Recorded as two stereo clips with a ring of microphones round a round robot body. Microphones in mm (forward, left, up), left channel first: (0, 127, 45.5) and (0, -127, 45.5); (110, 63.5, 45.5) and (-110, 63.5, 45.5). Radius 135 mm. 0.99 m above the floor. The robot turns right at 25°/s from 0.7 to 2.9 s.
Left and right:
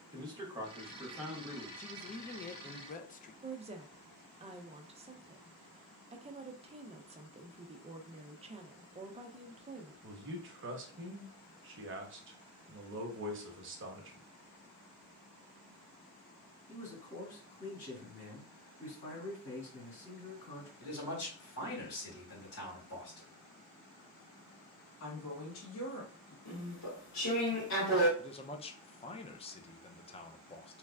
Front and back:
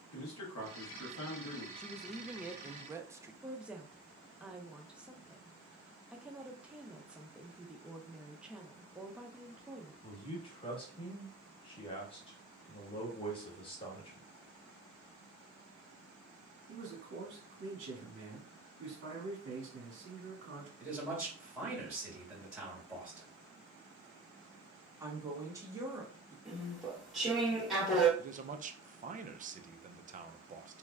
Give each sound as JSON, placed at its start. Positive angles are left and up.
{"t": 0.1, "sound": "a man speaking", "azimuth_deg": -15, "distance_m": 1.4}
{"t": 1.8, "sound": "a man speaking", "azimuth_deg": 85, "distance_m": 0.5}
{"t": 3.4, "sound": "a woman speaking", "azimuth_deg": -105, "distance_m": 0.5}
{"t": 10.0, "sound": "a man speaking", "azimuth_deg": -65, "distance_m": 1.0}
{"t": 16.7, "sound": "a man speaking", "azimuth_deg": 150, "distance_m": 2.0}
{"t": 20.8, "sound": "a man speaking", "azimuth_deg": 95, "distance_m": 2.5}
{"t": 25.0, "sound": "a woman speaking", "azimuth_deg": 105, "distance_m": 1.5}
{"t": 26.4, "sound": "chewing", "azimuth_deg": 90, "distance_m": 2.0}
{"t": 28.2, "sound": "a man speaking", "azimuth_deg": 145, "distance_m": 0.5}